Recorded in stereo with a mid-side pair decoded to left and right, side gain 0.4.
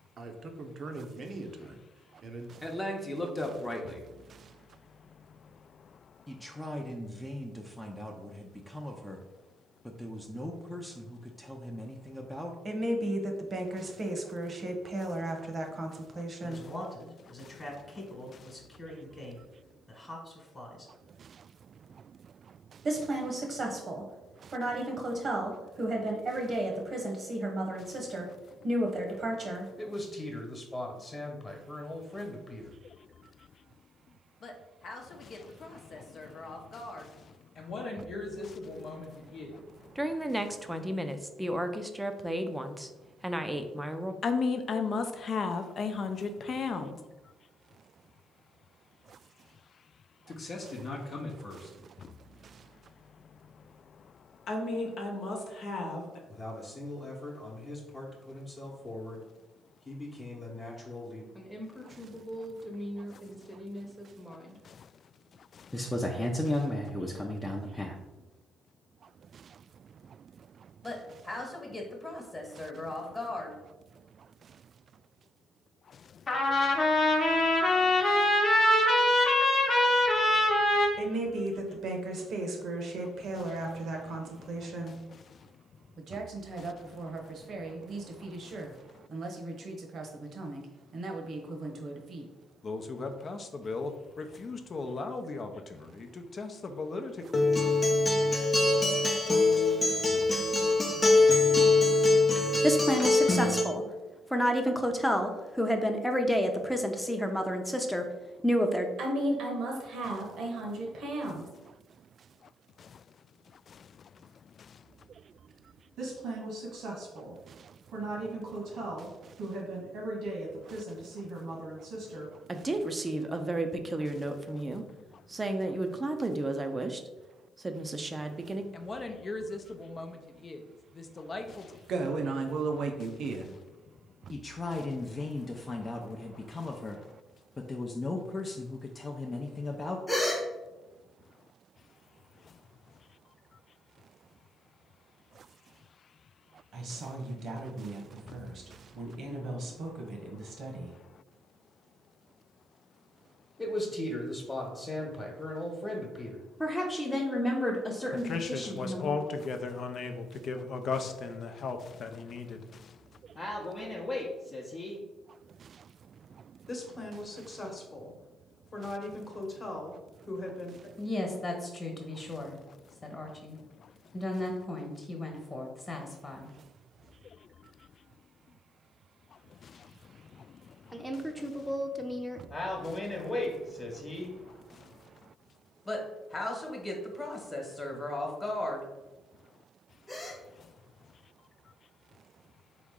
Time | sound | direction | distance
0.2 | a man speaking | 50° right | 0.7 m
2.6 | a man speaking | 15° left | 0.8 m
6.3 | a man speaking | 5° left | 0.5 m
12.7 | a woman speaking | 40° right | 0.9 m
16.4 | a man speaking | 15° left | 1.3 m
22.9 | a woman speaking | 50° right | 0.9 m
29.8 | a man speaking | 25° left | 1.3 m
34.4 | a woman speaking | 60° left | 0.7 m
37.5 | a woman speaking | 65° left | 0.7 m
40.0 | a woman speaking | 5° right | 0.5 m
44.2 | a woman speaking | 55° left | 0.5 m
50.3 | a man speaking | 50° left | 0.8 m
54.5 | a woman speaking | 70° left | 1.0 m
56.3 | a man speaking | 35° left | 1.0 m
61.4 | a woman speaking | straight ahead | 0.9 m
65.7 | a man speaking | 10° left | 0.6 m
70.8 | a woman speaking | 30° left | 1.2 m
76.3 | a trumpet | 40° left | 0.9 m
81.0 | a woman speaking | 65° right | 1.0 m
86.0 | a woman speaking | 55° right | 0.9 m
92.6 | a man speaking | 45° left | 0.6 m
97.3 | a guitar | 25° left | 0.7 m
102.6 | a woman speaking | 5° left | 0.7 m
109.0 | a woman speaking | 70° right | 1.0 m
116.0 | a woman speaking | 70° right | 1.2 m
122.5 | a woman speaking | 25° right | 0.5 m
128.7 | a woman speaking | 35° left | 0.5 m
131.9 | a man speaking | 70° right | 0.5 m
134.3 | a man speaking | 30° left | 0.5 m
140.1 | a gasp | 20° left | 1.4 m
146.7 | a woman speaking | 65° right | 1.1 m
153.6 | a man speaking | 30° left | 1.2 m
156.6 | a woman speaking | 5° left | 0.8 m
158.1 | a man speaking | 60° left | 0.5 m
163.3 | a man speaking | 40° left | 0.8 m
166.7 | a woman speaking | 35° left | 1.1 m
171.0 | a woman speaking | 25° left | 1.3 m
180.9 | a woman speaking | 5° right | 0.7 m
182.5 | a man speaking | 25° left | 1.2 m
185.8 | a woman speaking | 20° left | 1.2 m
190.1 | a gasp | 30° left | 1.3 m